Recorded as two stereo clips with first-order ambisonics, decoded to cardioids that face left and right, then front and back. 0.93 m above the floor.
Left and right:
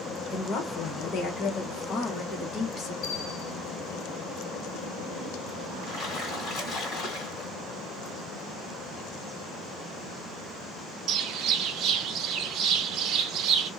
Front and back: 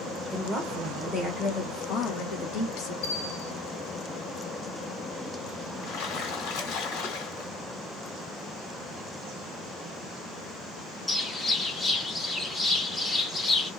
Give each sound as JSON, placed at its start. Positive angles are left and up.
{"t": 0.3, "sound": "a woman speaking", "azimuth_deg": 105, "distance_m": 0.9}
{"t": 3.0, "sound": "a bell", "azimuth_deg": 30, "distance_m": 2.0}
{"t": 5.8, "sound": "a splash", "azimuth_deg": 30, "distance_m": 2.5}
{"t": 11.1, "sound": "a bird", "azimuth_deg": -75, "distance_m": 0.8}